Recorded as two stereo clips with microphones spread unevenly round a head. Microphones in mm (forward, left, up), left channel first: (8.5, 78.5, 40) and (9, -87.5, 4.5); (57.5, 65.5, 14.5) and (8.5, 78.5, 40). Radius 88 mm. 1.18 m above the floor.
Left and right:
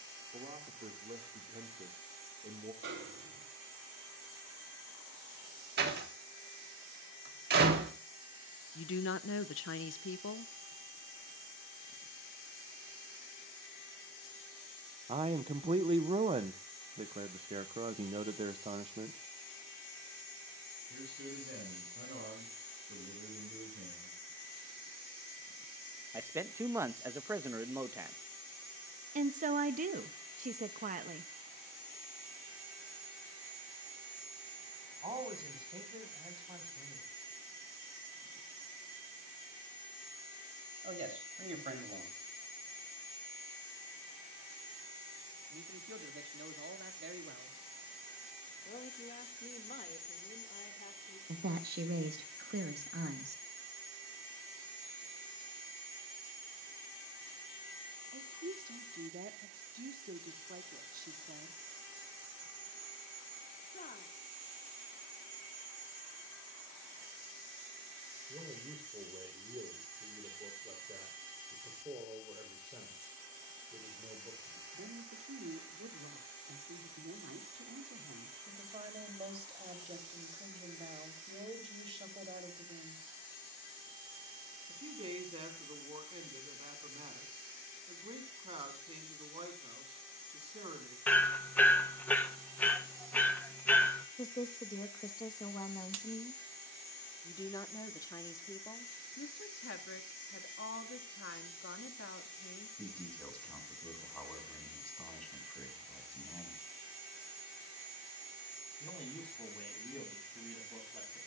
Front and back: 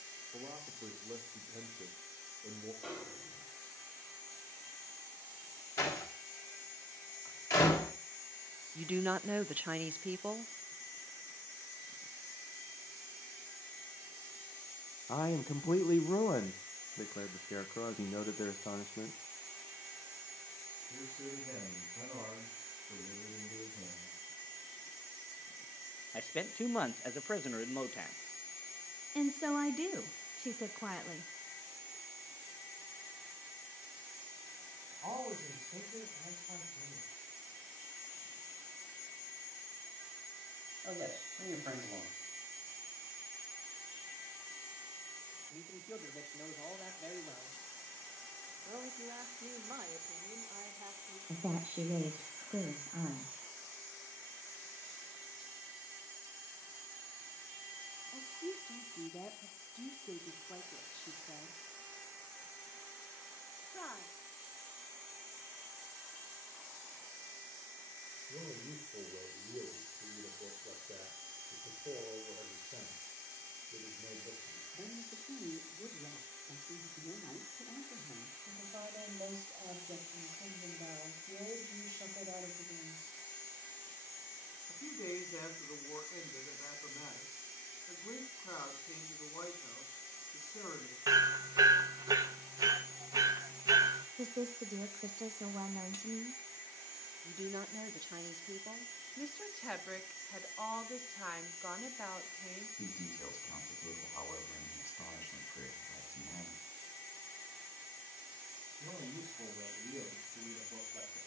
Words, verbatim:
Philosophers less pretentious and more... You do not know the Chinese people? I am completely ruined, declared the Scarecrow as he noted their astonishment. Here stood a man, unarmed, delivered into his hand. I spent two months as a prisoner in Motan. And so I do, she said quietly. Always instinctive and spontaneous. Oh yes, bring your friend along. Dmitri Fyodorovich knows all that very well. Well, if you ask me my opinion, I'd have to... With that, she raised querulous eyes. As please don't do that. Let's do say dislikely, she said. God. The only useful way, really, to read a book like that is to pore over every sentence. It is no book to be. Then the king would laugh, as he had no right to answer him. With a final, most abject and crimson bow, the old Jew shuffled out of the room. A few days after the war ended at Appomattox, a great crowd came to the White House to serenade. Is this the dear crystal so well known to me? You do not know the Chinese people? Mister Tebrick had all this time gone about paying... These details counted little, however, in the astonishment created by his manner. The only useful way, really, to read a book like this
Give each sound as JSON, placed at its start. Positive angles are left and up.
{"t": 0.3, "sound": "a man speaking", "azimuth_deg": -140, "distance_m": 2.0}
{"t": 2.8, "sound": "a snare drum", "azimuth_deg": -95, "distance_m": 4.0}
{"t": 5.8, "sound": "a door slam", "azimuth_deg": -60, "distance_m": 3.5}
{"t": 8.8, "sound": "a woman speaking", "azimuth_deg": 95, "distance_m": 0.6}
{"t": 15.1, "sound": "a man speaking", "azimuth_deg": -30, "distance_m": 0.7}
{"t": 20.9, "sound": "a man speaking", "azimuth_deg": -125, "distance_m": 6.0}
{"t": 26.1, "sound": "a man speaking", "azimuth_deg": -30, "distance_m": 0.7}
{"t": 29.1, "sound": "a woman speaking", "azimuth_deg": -85, "distance_m": 0.8}
{"t": 35.0, "sound": "a man speaking", "azimuth_deg": -150, "distance_m": 5.0}
{"t": 40.8, "sound": "a man speaking", "azimuth_deg": -135, "distance_m": 4.0}
{"t": 45.5, "sound": "a man speaking", "azimuth_deg": -85, "distance_m": 2.5}
{"t": 48.6, "sound": "a woman speaking", "azimuth_deg": 145, "distance_m": 2.5}
{"t": 51.3, "sound": "a woman speaking", "azimuth_deg": -110, "distance_m": 1.4}
{"t": 58.1, "sound": "a woman speaking", "azimuth_deg": -70, "distance_m": 1.5}
{"t": 63.7, "sound": "a woman speaking", "azimuth_deg": 45, "distance_m": 2.5}
{"t": 68.3, "sound": "a man speaking", "azimuth_deg": -155, "distance_m": 4.0}
{"t": 74.7, "sound": "a woman speaking", "azimuth_deg": -85, "distance_m": 3.0}
{"t": 78.5, "sound": "a woman speaking", "azimuth_deg": -145, "distance_m": 3.5}
{"t": 84.7, "sound": "a man speaking", "azimuth_deg": -35, "distance_m": 6.5}
{"t": 91.1, "sound": "hammering", "azimuth_deg": 170, "distance_m": 1.0}
{"t": 94.2, "sound": "a woman speaking", "azimuth_deg": 160, "distance_m": 1.5}
{"t": 95.9, "sound": "a crack", "azimuth_deg": -85, "distance_m": 1.4}
{"t": 97.2, "sound": "a woman speaking", "azimuth_deg": 165, "distance_m": 1.3}
{"t": 99.2, "sound": "a woman speaking", "azimuth_deg": 70, "distance_m": 2.0}
{"t": 102.8, "sound": "a man speaking", "azimuth_deg": 5, "distance_m": 6.0}
{"t": 108.8, "sound": "a man speaking", "azimuth_deg": 175, "distance_m": 8.5}